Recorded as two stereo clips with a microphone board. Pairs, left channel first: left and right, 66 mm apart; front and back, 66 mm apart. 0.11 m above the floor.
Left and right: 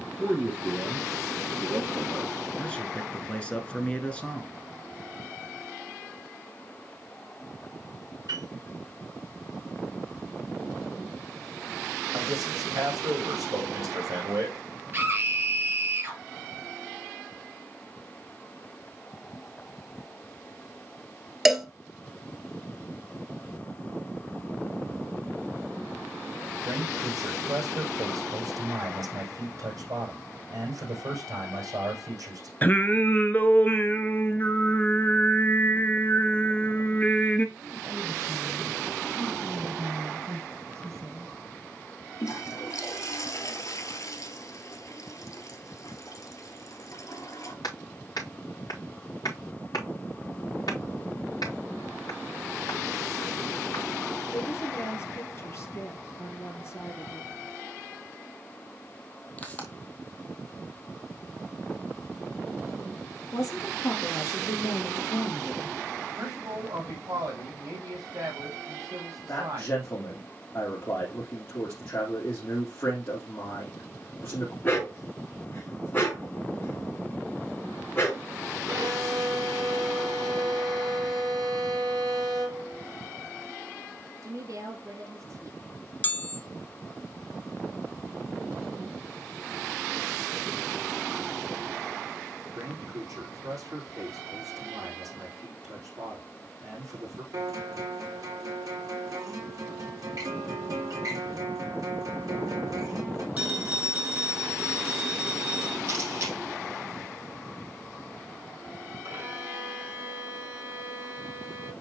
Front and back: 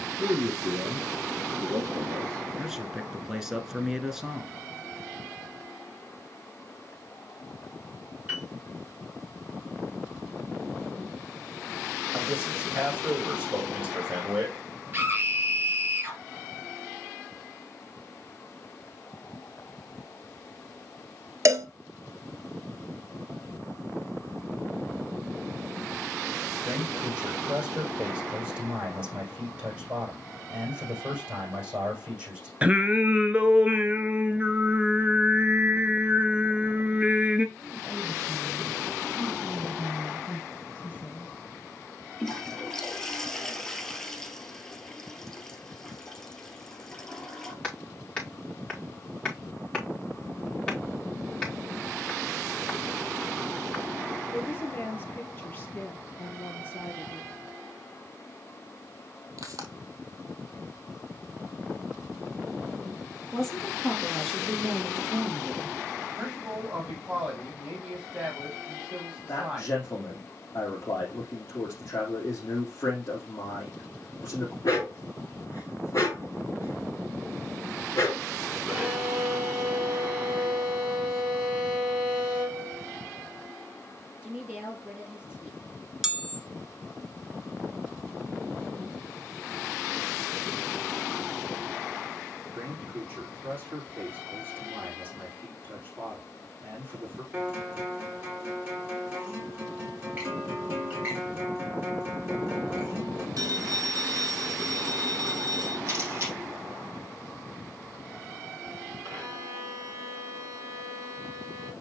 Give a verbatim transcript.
Hey, Lucia. Why don't you pick the place up for me at a song? Uh, this is Passover, spoke Mister Fenwick. Strange creature thrust her face close to mine as my feet touched bottom, and for the first time I saw her features. T- There was a man's picture stamped on one side of it. Wasn't it proper I should remain at the drawing board? Principle of equality may be established in civil society. That gentleman, I replied, looking towards the traveler, is no friend of mine. What's in the... Jimmy Dale gritted his teeth. Strange creature thrust her face close to mine as my feet touched bottom, and for the first...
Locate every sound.
0.2 s a man speaking: 160° right, 1.6 m; by 2.5 s 155° right, 3.5 m
2.6 s a man speaking: 115° left, 1.1 m
8.3 s a piano: 115° right, 4.5 m
12.1 s a man speaking: 115° right, 5.5 m
14.9 s a scream: 135° right, 2.5 m
21.4 s a cowbell: 175° right, 0.5 m
26.6 s a man speaking: 115° right, 5.5 m
32.6 s singing: 125° left, 0.7 m
37.6 s a woman speaking: 70° right, 2 m
42.2 s a toilet flushing: 80° left, 1.2 m
47.6 s hammering: 75° left, 4 m
54.3 s a woman speaking: 50° left, 1.8 m
59.4 s a pop: 155° left, 1.5 m
63.3 s a woman speaking: 90° left, 3 m
66.0 s a man speaking: 110° right, 5 m
69.3 s a man speaking: 45° left, 3.5 m
74.6 s a dog barking: 30° left, 3.5 m
78.7 s a violin: 110° right, 5 m
84.2 s a woman speaking: 110° right, 2.5 m
86.0 s a chime: 110° left, 1.1 m
92.5 s a man speaking: 120° right, 5 m
97.3 s a guitar: 120° right, 5 m
103.4 s a phone ringing: 155° right, 3 m
105.9 s a camera shutter: 135° right, 4 m
109.0 s a violin: 145° right, 5.5 m